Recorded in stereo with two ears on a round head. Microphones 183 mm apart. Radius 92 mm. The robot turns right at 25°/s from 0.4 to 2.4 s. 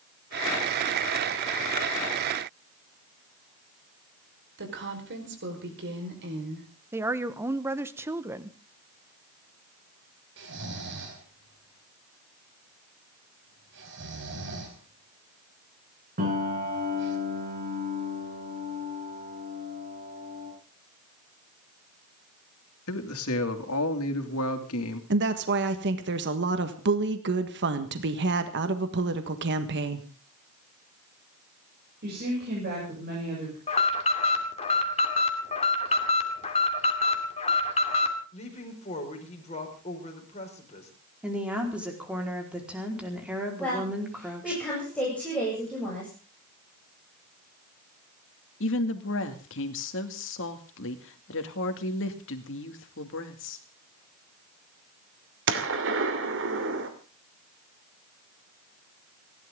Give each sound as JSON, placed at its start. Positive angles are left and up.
{"t": 4.6, "sound": "a woman speaking", "side_deg": -55, "distance_m": 5.0}
{"t": 6.9, "sound": "a woman speaking", "side_deg": -10, "distance_m": 1.1}
{"t": 10.4, "sound": "snoring", "side_deg": -60, "distance_m": 4.0}
{"t": 16.2, "sound": "a piano", "side_deg": -40, "distance_m": 6.5}
{"t": 22.9, "sound": "a man speaking", "side_deg": 75, "distance_m": 2.5}
{"t": 25.1, "sound": "a woman speaking", "side_deg": -55, "distance_m": 1.6}
{"t": 32.0, "sound": "a woman speaking", "side_deg": -50, "distance_m": 8.0}
{"t": 33.7, "sound": "an alarm", "side_deg": 30, "distance_m": 2.5}
{"t": 38.3, "sound": "a woman speaking", "side_deg": 30, "distance_m": 5.5}
{"t": 41.2, "sound": "a woman speaking", "side_deg": -5, "distance_m": 4.5}
{"t": 43.6, "sound": "a woman speaking", "side_deg": 5, "distance_m": 8.0}
{"t": 48.6, "sound": "a woman speaking", "side_deg": 60, "distance_m": 2.5}
{"t": 55.5, "sound": "a gunshot", "side_deg": -60, "distance_m": 2.5}